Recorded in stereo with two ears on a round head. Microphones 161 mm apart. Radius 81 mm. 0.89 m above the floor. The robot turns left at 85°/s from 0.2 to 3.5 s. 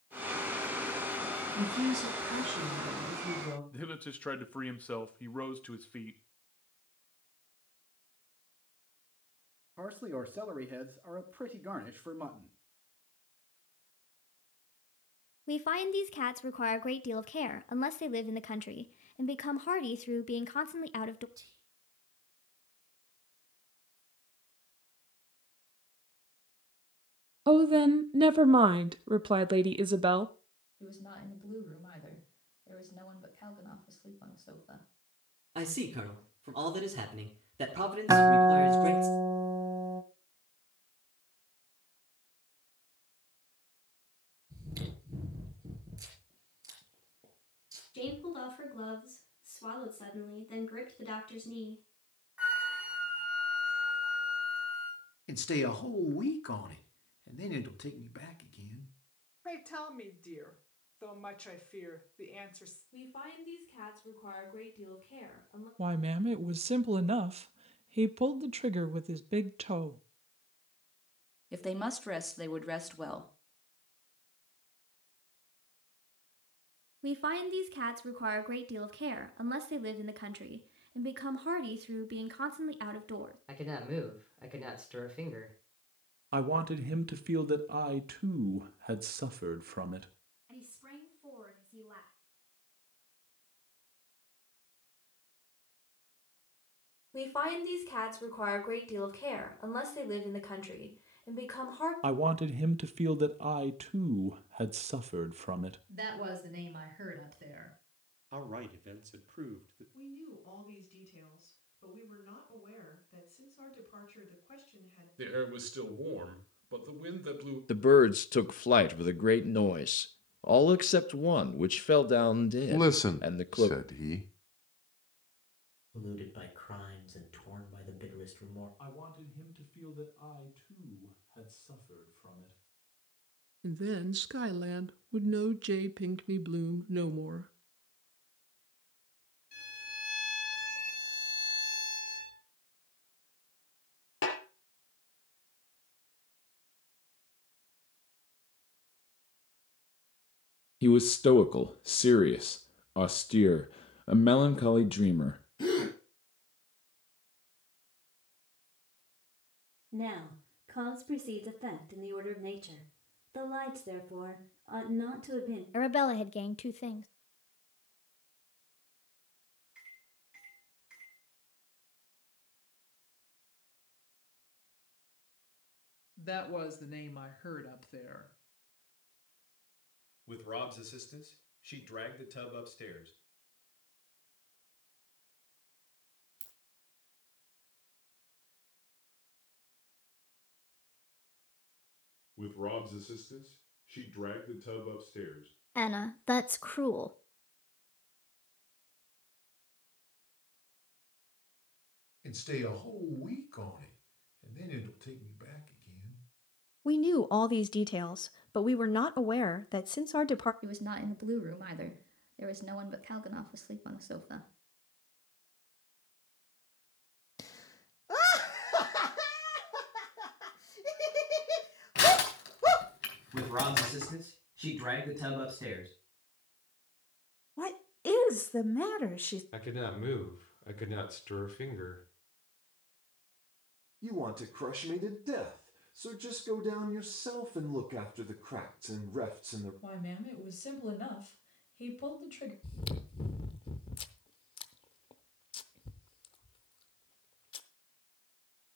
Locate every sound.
1.6 s a woman speaking: 25° right, 5.5 m; by 3.6 s 165° left, 5.5 m
3.7 s a man speaking: 10° left (ahead or behind), 1.2 m
9.8 s a man speaking: 10° right (ahead or behind), 1.9 m
15.5 s a woman speaking: 40° left (ahead or behind), 0.8 m
21.4 s whispering: 20° right (ahead or behind), 1.7 m
27.5 s a woman speaking: 25° right (ahead or behind), 0.5 m
30.8 s a woman speaking: 25° left (ahead or behind), 5 m
35.5 s a man speaking: 35° right (ahead or behind), 2.5 m
38.1 s a guitar: 20° right (ahead or behind), 0.8 m
44.5 s chewing: 20° right (ahead or behind), 4.5 m
47.9 s a woman speaking: 30° left (ahead or behind), 8 m
52.4 s a flute: 5° right (ahead or behind), 3 m
55.3 s a man speaking: 65° left (ahead or behind), 2 m
59.5 s a woman speaking: 5° left (ahead or behind), 2.5 m
62.9 s a woman speaking: 40° left (ahead or behind), 3.5 m
65.8 s a woman speaking: 35° right (ahead or behind), 0.7 m
71.5 s a woman speaking: centre (ahead or behind), 1.7 m
77.0 s a woman speaking: 60° right (ahead or behind), 1.5 m
83.5 s a man speaking: 5° right (ahead or behind), 3 m
86.3 s a man speaking: 55° right (ahead or behind), 1.2 m
90.5 s a woman speaking: 10° right (ahead or behind), 8.5 m
97.1 s a woman speaking: 15° left (ahead or behind), 4 m
102.0 s a man speaking: 35° right (ahead or behind), 0.8 m
105.9 s a woman speaking: 55° right (ahead or behind), 4 m
108.3 s a man speaking: 40° right (ahead or behind), 1.8 m
109.9 s a woman speaking: 40° left (ahead or behind), 8.5 m
115.2 s a man speaking: 80° right, 3 m
117.7 s a man speaking: 45° left (ahead or behind), 0.7 m
122.7 s a man speaking: 20° left (ahead or behind), 0.8 m
125.9 s a man speaking: 40° left (ahead or behind), 4 m
128.8 s a man speaking: 30° left (ahead or behind), 9 m
133.6 s a woman speaking: 70° right (ahead or behind), 0.7 m
139.5 s a violin: 45° left (ahead or behind), 6.5 m
144.2 s a snare drum: 80° left, 3.5 m
150.8 s a man speaking: 30° left (ahead or behind), 0.6 m
155.6 s a gasp: 25° left (ahead or behind), 6.5 m
159.9 s a woman speaking: 35° right (ahead or behind), 2 m
165.7 s a woman speaking: 35° left (ahead or behind), 0.6 m
169.8 s a microwave: 5° right (ahead or behind), 5.5 m
176.2 s a woman speaking: 55° left (ahead or behind), 1.7 m
180.3 s a man speaking: 50° left (ahead or behind), 3.5 m
186.4 s a ringtone: 45° right (ahead or behind), 4.5 m
192.4 s a man speaking: 45° left (ahead or behind), 2.5 m
195.8 s a woman speaking: 10° left (ahead or behind), 0.5 m
202.2 s a man speaking: 60° left (ahead or behind), 4.5 m
206.8 s a woman speaking: 25° left (ahead or behind), 0.6 m
210.6 s a woman speaking: 55° right (ahead or behind), 1.6 m
217.4 s laughter: 20° left (ahead or behind), 0.7 m
221.9 s crushing: 65° left (ahead or behind), 4.5 m
223.3 s a man speaking: 20° right (ahead or behind), 8.5 m
227.6 s a woman speaking: 10° left (ahead or behind), 1.2 m
229.5 s a man speaking: 45° left (ahead or behind), 2.5 m
234.0 s a man speaking: 30° right (ahead or behind), 1.9 m
239.8 s a woman speaking: 45° left (ahead or behind), 4.5 m
242.6 s chewing: 30° left (ahead or behind), 0.8 m